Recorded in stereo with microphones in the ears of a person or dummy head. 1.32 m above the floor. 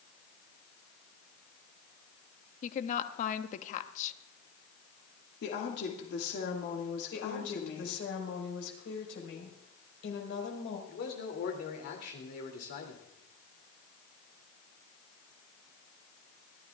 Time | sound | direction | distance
2.6 | a woman speaking | 45° left (ahead or behind) | 1.0 m
5.4 | a woman speaking | 60° left (ahead or behind) | 1.9 m
7.1 | a woman speaking | 80° left | 4.5 m
10.9 | a man speaking | 60° left (ahead or behind) | 2.5 m